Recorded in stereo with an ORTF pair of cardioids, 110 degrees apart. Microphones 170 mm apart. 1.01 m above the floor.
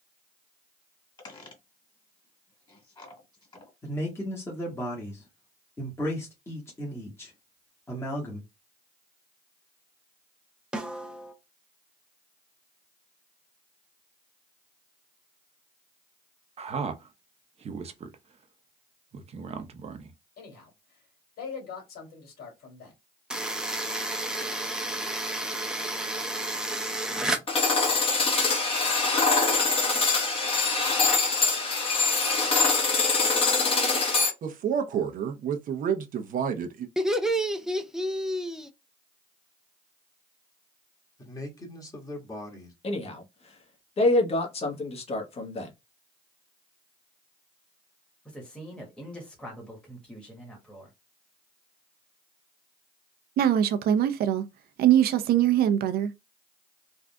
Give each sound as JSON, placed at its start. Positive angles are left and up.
{"t": 1.2, "sound": "a squeak", "azimuth_deg": 25, "distance_m": 2.5}
{"t": 3.8, "sound": "a man speaking", "azimuth_deg": 15, "distance_m": 1.3}
{"t": 10.7, "sound": "a snare drum", "azimuth_deg": -5, "distance_m": 0.6}
{"t": 16.6, "sound": "a man speaking", "azimuth_deg": -40, "distance_m": 0.8}
{"t": 20.4, "sound": "a man speaking", "azimuth_deg": 70, "distance_m": 2.0}
{"t": 23.3, "sound": "a buzzer", "azimuth_deg": -5, "distance_m": 0.7}
{"t": 27.5, "sound": "hammering", "azimuth_deg": 35, "distance_m": 1.4}
{"t": 34.4, "sound": "a man speaking", "azimuth_deg": -55, "distance_m": 0.7}
{"t": 37.0, "sound": "laughter", "azimuth_deg": -5, "distance_m": 0.5}
{"t": 41.2, "sound": "a man speaking", "azimuth_deg": 20, "distance_m": 1.6}
{"t": 42.8, "sound": "a man speaking", "azimuth_deg": 40, "distance_m": 1.2}
{"t": 48.2, "sound": "a man speaking", "azimuth_deg": 5, "distance_m": 1.5}
{"t": 53.4, "sound": "a woman speaking", "azimuth_deg": -65, "distance_m": 0.6}